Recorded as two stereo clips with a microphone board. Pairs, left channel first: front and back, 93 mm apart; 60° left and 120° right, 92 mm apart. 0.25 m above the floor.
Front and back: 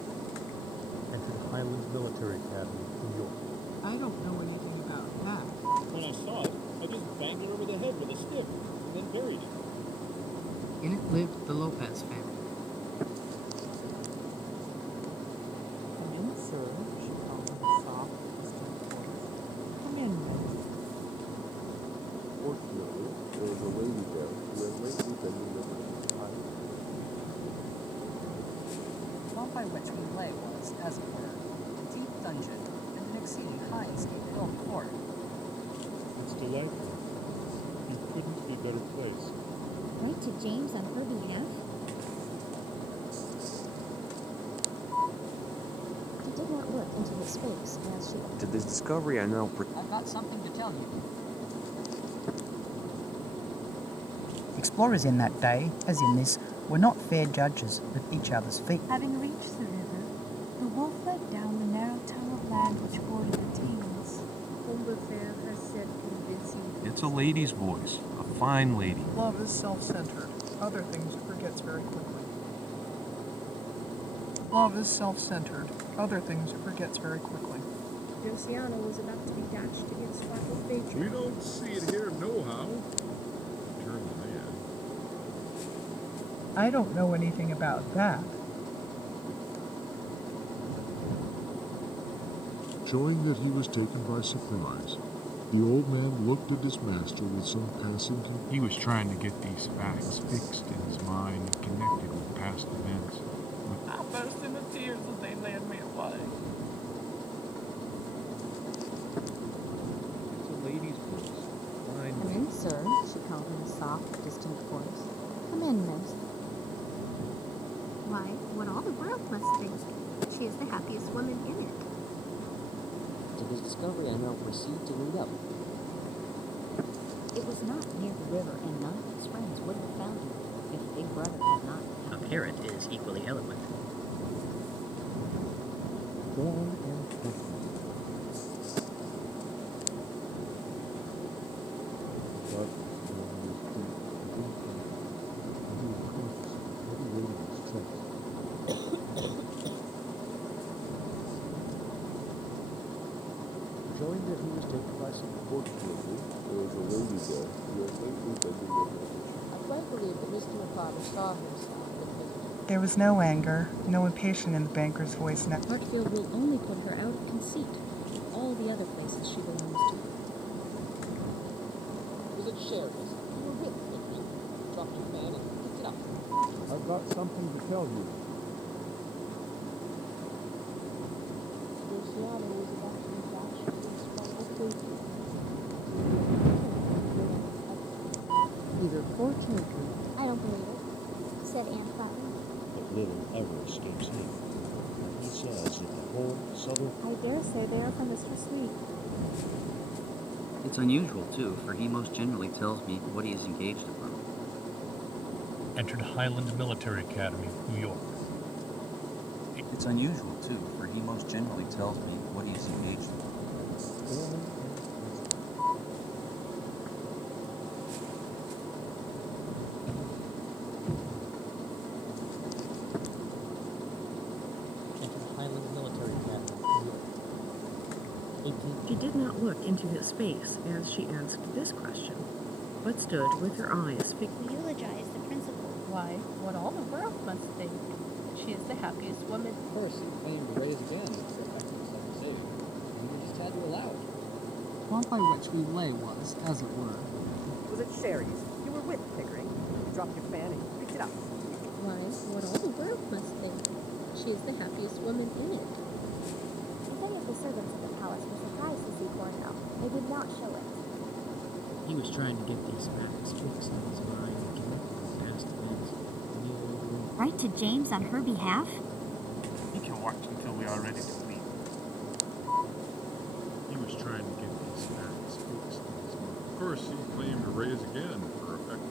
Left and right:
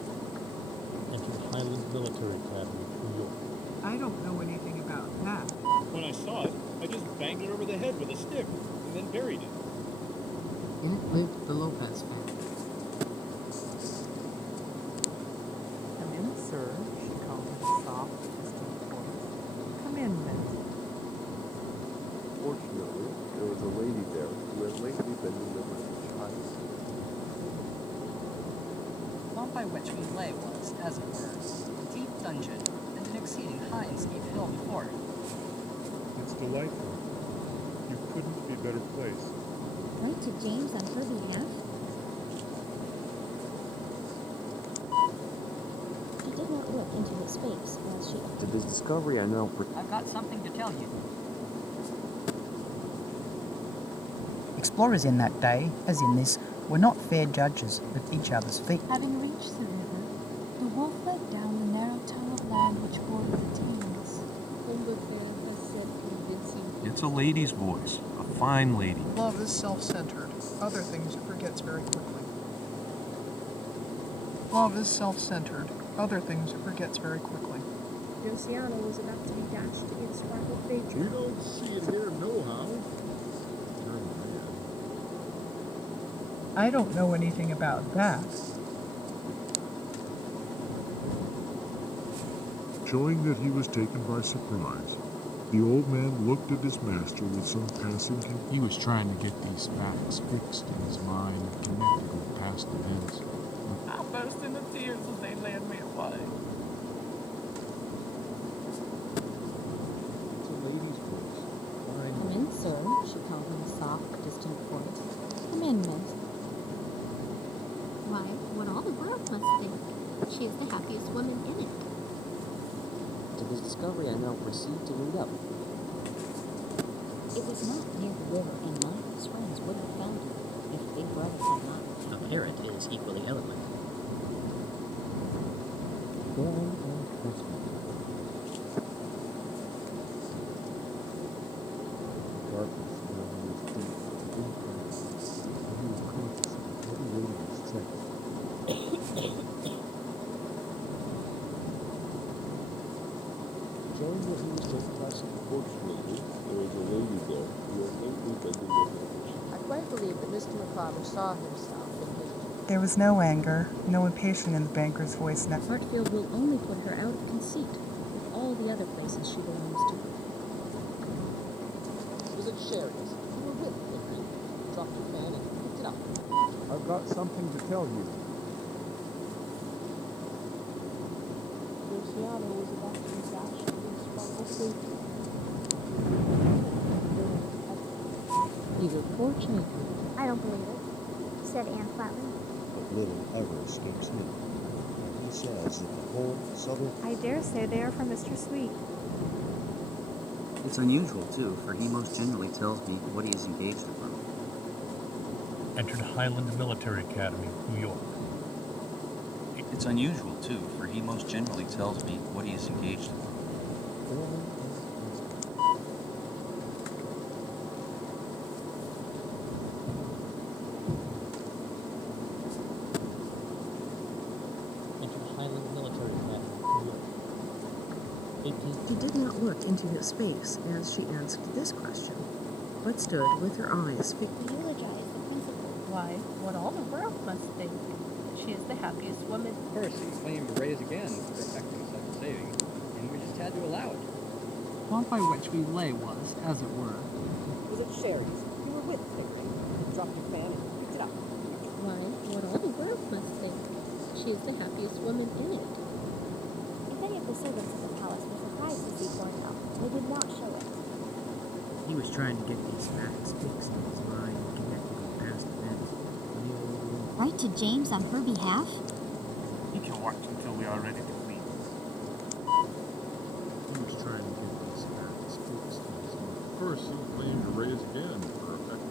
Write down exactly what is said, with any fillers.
Entered Highland Military Academy, New York. I don't know anything about that. When I saw it, I just banged it over the head with a stick and then buried it. In it lived the Lopez family. Come in, sir. Come in, stop. Come in, then. Fortunately, there was a lady there who had lately been delivered of child. One by which we lay was, as it were, a deep dungeon and an exceeding high and steep hill before it. It's delightful. You couldn't be better placed. Write to James on her behalf? She did not look into his face while she... To this discovery, I know... I've got something to tell you. Explorers in that day, as in this, were not fair judges of each other's feet. Having reached the river, the wolf led down the narrow tongue of land which bordered the Thames. It's a lady's voice, a fine lady. Love is self-centered. Other things it forgets very quickly. Love is self-centered. Other things it forgets very quickly. The Oceano was about to be dashed against Michael Phaedra. We don't see it here nohow. I don't know anything about that. Showing that he was taken by surprise, the old man looked at his master with some passing confusion. He was trying to get these facts fixed in his mind and connected with past events. I burst into tears as they led me away. The lady's voice. Come in, sir, she called in a soft, distant voice. Come in, miss. Why, what all the world must think. She is the happiest woman in it. To this discovery, I now proceed to read up. It was not near the river, and none of his friends would have found him if they brothers had not. A parrot is equally eloquent. Born on Christmas. Darkness around him was deep and infinite, and he was conscious of the heavy weight of his chest. Showing that he was taken by some fortunately, there was a lady there who had lately been delivered. I quite believe that Mister McFarland saw himself in him. There was no anger, no impatience in the banker's voice now. Hartfield will only put her out of conceit with all the other places she belongs to. It was at Sheridan's. You were with Pickering. Dropped your fan and picked it up. I've got something to tell you. Luciano was about to be back. Either fortunately. I don't believe it, said Anne flatly. But little ever escapes him. He says that the whole southern... I dare say they are from Mister Sweet. It's unusual, too, for he most generally tells me what he is engaged upon. Entered Highland Military Academy, New York. It's unusual, too, for he most generally tells me what he is engaged upon. She did not look into his face as she asked this question, but stood with her eyes fixed. Eulogize the principal. Why, what all the world must think. She is the happiest woman. First, he claimed to raise again the effective legislating, and we just had to allow it. One by which we lay was, as it were. Was it Sherry? You were with Pickering. Dropped your fan and picked it up. Why, what all the world must think. She is the happiest woman in it. If any of the servants of the palace were surprised to see Cornell, they did not show it. He was trying to get these facts fixed in his mind and connected with past events. Write to James on her behalf? He can watch until we are ready to leave. He was trying to get these facts fixed. Of course, he claimed to raise again for effective.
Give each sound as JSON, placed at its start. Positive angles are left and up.
{"t": 1.1, "sound": "a man speaking", "azimuth_deg": -125}
{"t": 3.8, "sound": "a woman speaking", "azimuth_deg": 0}
{"t": 5.9, "sound": "a man speaking", "azimuth_deg": 155}
{"t": 10.8, "sound": "a man speaking", "azimuth_deg": 90}
{"t": 16.0, "sound": "a woman speaking", "azimuth_deg": 175}
{"t": 22.4, "sound": "a man speaking", "azimuth_deg": 140}
{"t": 29.4, "sound": "a man speaking", "azimuth_deg": -40}
{"t": 36.2, "sound": "a man speaking", "azimuth_deg": -175}
{"t": 40.0, "sound": "a woman speaking", "azimuth_deg": -155}
{"t": 46.2, "sound": "a woman speaking", "azimuth_deg": -125}
{"t": 48.4, "sound": "a man speaking", "azimuth_deg": 90}
{"t": 49.8, "sound": "a man speaking", "azimuth_deg": -5}
{"t": 54.6, "sound": "a man speaking", "azimuth_deg": 30}
{"t": 58.9, "sound": "a woman speaking", "azimuth_deg": -135}
{"t": 64.6, "sound": "a woman speaking", "azimuth_deg": -120}
{"t": 66.8, "sound": "a man speaking", "azimuth_deg": 120}
{"t": 69.2, "sound": "a woman speaking", "azimuth_deg": 165}
{"t": 74.5, "sound": "a woman speaking", "azimuth_deg": 125}
{"t": 78.2, "sound": "a woman speaking", "azimuth_deg": -60}
{"t": 80.9, "sound": "a man speaking", "azimuth_deg": -90}
{"t": 86.6, "sound": "a woman speaking", "azimuth_deg": 10}
{"t": 92.9, "sound": "a man speaking", "azimuth_deg": 5}
{"t": 98.5, "sound": "a man speaking", "azimuth_deg": 70}
{"t": 103.9, "sound": "a woman speaking", "azimuth_deg": 120}
{"t": 110.3, "sound": "a man speaking", "azimuth_deg": 100}
{"t": 112.2, "sound": "a woman speaking", "azimuth_deg": 50}
{"t": 118.0, "sound": "a woman speaking", "azimuth_deg": 60}
{"t": 123.4, "sound": "a man speaking", "azimuth_deg": 20}
{"t": 127.3, "sound": "a woman speaking", "azimuth_deg": 75}
{"t": 132.1, "sound": "a man speaking", "azimuth_deg": -105}
{"t": 136.4, "sound": "a man speaking", "azimuth_deg": 60}
{"t": 142.3, "sound": "a man speaking", "azimuth_deg": -175}
{"t": 148.7, "sound": "a cough", "azimuth_deg": -140}
{"t": 153.9, "sound": "a man speaking", "azimuth_deg": 75}
{"t": 155.5, "sound": "a man speaking", "azimuth_deg": 60}
{"t": 159.5, "sound": "a woman speaking", "azimuth_deg": -30}
{"t": 162.7, "sound": "a woman speaking", "azimuth_deg": 65}
{"t": 165.7, "sound": "a woman speaking", "azimuth_deg": 25}
{"t": 172.3, "sound": "a man speaking", "azimuth_deg": -165}
{"t": 176.7, "sound": "a man speaking", "azimuth_deg": -175}
{"t": 181.9, "sound": "a woman speaking", "azimuth_deg": 155}
{"t": 188.8, "sound": "a woman speaking", "azimuth_deg": -120}
{"t": 190.2, "sound": "a woman speaking", "azimuth_deg": 170}
{"t": 192.8, "sound": "a man speaking", "azimuth_deg": 10}
{"t": 197.0, "sound": "a woman speaking", "azimuth_deg": 145}
{"t": 200.6, "sound": "a man speaking", "azimuth_deg": -70}
{"t": 205.8, "sound": "a man speaking", "azimuth_deg": 100}
{"t": 209.7, "sound": "a man speaking", "azimuth_deg": -25}
{"t": 214.1, "sound": "a man speaking", "azimuth_deg": 55}
{"t": 219.9, "sound": "a thud", "azimuth_deg": -85}
{"t": 225.0, "sound": "a man speaking", "azimuth_deg": -140}
{"t": 228.9, "sound": "a woman speaking", "azimuth_deg": 110}
{"t": 234.4, "sound": "a woman speaking", "azimuth_deg": 90}
{"t": 235.9, "sound": "a woman speaking", "azimuth_deg": -145}
{"t": 239.6, "sound": "a man speaking", "azimuth_deg": -20}
{"t": 244.9, "sound": "a man speaking", "azimuth_deg": 170}
{"t": 247.6, "sound": "a man speaking", "azimuth_deg": -115}
{"t": 251.8, "sound": "a woman speaking", "azimuth_deg": 35}
{"t": 256.9, "sound": "a woman speaking", "azimuth_deg": -135}
{"t": 261.9, "sound": "a man speaking", "azimuth_deg": -5}
{"t": 267.2, "sound": "a woman speaking", "azimuth_deg": -115}
{"t": 269.7, "sound": "a man speaking", "azimuth_deg": -65}
{"t": 273.7, "sound": "a man speaking", "azimuth_deg": -85}
{"t": 276.5, "sound": "a man speaking", "azimuth_deg": 85}